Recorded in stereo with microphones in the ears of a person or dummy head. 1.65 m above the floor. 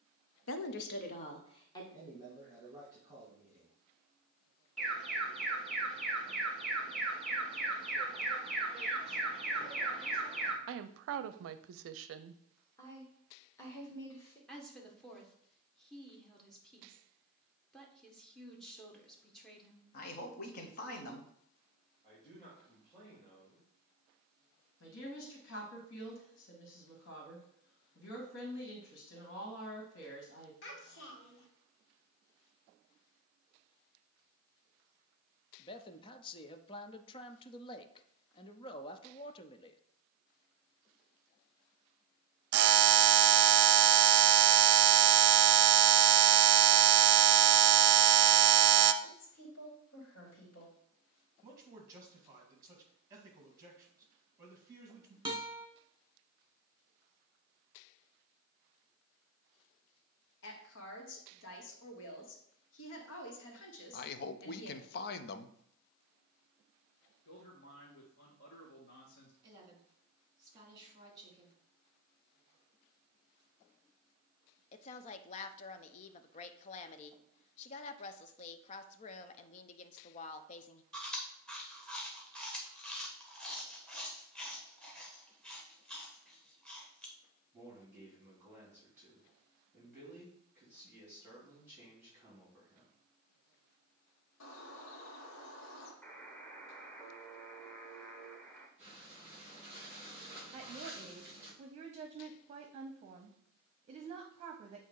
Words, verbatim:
Bell understood it all, and Any member had a right to call a meeting. I am proud of my position. I I have made fi- As for the fourth, he held his peace, but his huge shoulders betrayed him. I hope we can find them. I do not complain of... My dear Mister Copperfield, said Missus Micawber, of your friendly interest in all our affairs, I... Upset. Beth and Patsy have planned a tramp to the lake and a row after Water Lily. His people were her people. Much more justified than such ethical objections are the fears which... At cards, dice, or wheels, he had always had hunches. I hope we can find them. Filled her mind with unutterable nonsense. Eleven. Spanish fried chicken. It sounds like laughter on the eve of a great calamity. She got up restlessly, crossed the room, and leaned against the wall, facing... Morton gave him a glance or two, and Billy could see a startling change come over him. At your age, with your judgment quite unformed, it is not proper that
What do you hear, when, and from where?
0.5 s a woman speaking: 75° left (ahead or behind), 0.7 m; by 1.8 s 15° left (ahead or behind), 1.2 m
1.9 s a man speaking: 15° right (ahead or behind), 2 m
4.8 s an alarm: 5° left (ahead or behind), 1.5 m
10.7 s a woman speaking: 75° right (ahead or behind), 0.5 m
12.8 s a woman speaking: 10° left (ahead or behind), 1.3 m
14.5 s a woman speaking: 5° left (ahead or behind), 1.6 m
19.9 s a man speaking: 45° left (ahead or behind), 1.1 m
22.0 s a man speaking: 5° left (ahead or behind), 3 m
24.8 s a woman speaking: 65° left (ahead or behind), 2 m
30.6 s a child speaking: 55° left (ahead or behind), 2 m
35.6 s a man speaking: 35° left (ahead or behind), 0.6 m
42.5 s a buzzer: 55° right (ahead or behind), 0.6 m
49.0 s a woman speaking: 60° left (ahead or behind), 2.5 m
51.4 s a man speaking: 15° right (ahead or behind), 2 m
55.2 s a guitar: 30° right (ahead or behind), 1.0 m
60.4 s a woman speaking: 65° left (ahead or behind), 1.7 m
63.9 s a man speaking: 65° left (ahead or behind), 0.6 m
67.2 s a man speaking: 50° left (ahead or behind), 1.6 m
69.4 s a woman speaking: 15° right (ahead or behind), 2.5 m
74.7 s a woman speaking: 40° left (ahead or behind), 0.6 m
80.9 s chewing: centre (ahead or behind), 1.1 m
87.5 s a man speaking: 5° right (ahead or behind), 3 m
94.4 s a bird: 80° left, 1.5 m
96.0 s a buzzer: centre (ahead or behind), 1.0 m
98.8 s breathing: 5° right (ahead or behind), 4 m
100.5 s a woman speaking: 40° right (ahead or behind), 0.7 m